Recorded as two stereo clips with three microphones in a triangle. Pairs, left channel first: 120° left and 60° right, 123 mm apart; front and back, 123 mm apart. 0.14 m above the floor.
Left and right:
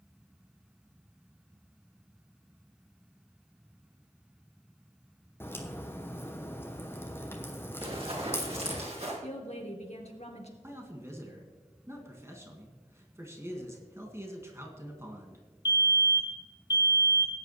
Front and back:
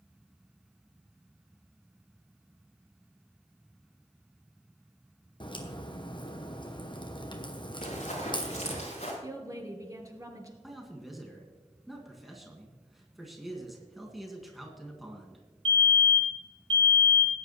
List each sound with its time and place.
5.4 s a crack: 50° left, 1.3 m
7.8 s running footsteps: 20° right, 4.5 m; by 9.1 s 30° right, 5.5 m
9.2 s a woman speaking: 120° left, 2 m
10.6 s a man speaking: 90° right, 1.6 m
15.7 s a fire alarm: 160° left, 3.5 m